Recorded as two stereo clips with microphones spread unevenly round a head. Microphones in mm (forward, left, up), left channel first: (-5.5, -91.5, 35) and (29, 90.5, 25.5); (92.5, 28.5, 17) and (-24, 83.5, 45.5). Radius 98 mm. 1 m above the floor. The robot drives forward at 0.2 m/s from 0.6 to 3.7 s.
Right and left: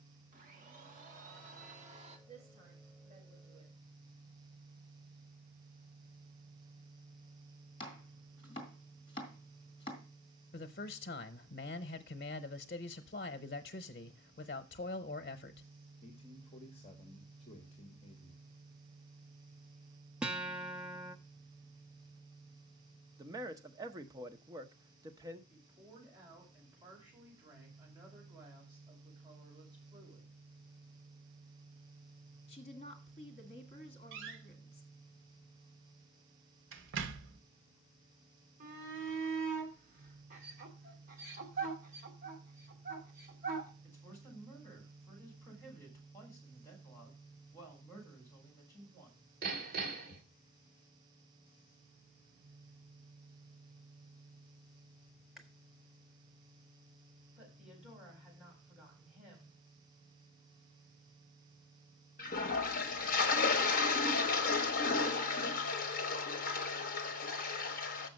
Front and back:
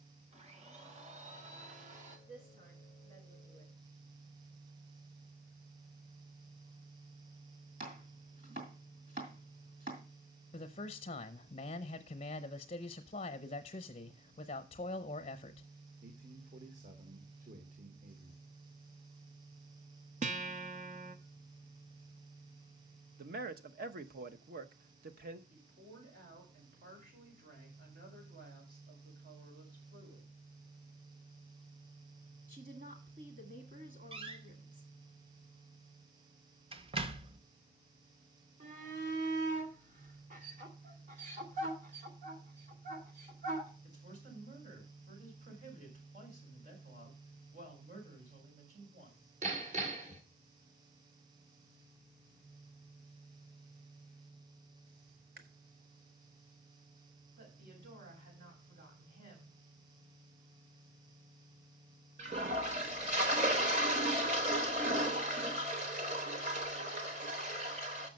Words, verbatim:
This time, let me do it. For the first time, man had command of a steady supply of electricity without toil or effort. eighteen forty-seven to eighteen eighty. The merit of every poetic work depends. He poured out and partially drank another glass of the colorless fluid. She did not plead the vapors or emergence. It's worse than murder, for it is prohibited twice in the Decalogue, while murder is only mentioned once. But Theodora had not forgotten him.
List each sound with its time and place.
0.3 s a blender: 115° left, 1.6 m; by 2.2 s 125° left, 1.7 m
2.3 s a woman speaking: 140° left, 5.5 m
7.8 s chopping: 165° right, 2 m
10.5 s a man speaking: 65° right, 0.7 m
16.0 s a man speaking: 160° right, 1.2 m
20.2 s a guitar: 165° left, 0.5 m
23.2 s a man speaking: 150° left, 0.8 m
25.5 s a woman speaking: 150° left, 5 m
32.5 s a woman speaking: 165° right, 2 m
34.1 s a door slam: 105° left, 1.0 m
38.6 s a shout: 130° left, 3 m
43.8 s a woman speaking: 175° right, 4 m
49.4 s hammering: 125° left, 2 m
55.4 s chewing: 165° left, 0.9 m
57.4 s a woman speaking: 165° left, 5 m
62.2 s a toilet flushing: 150° right, 1.0 m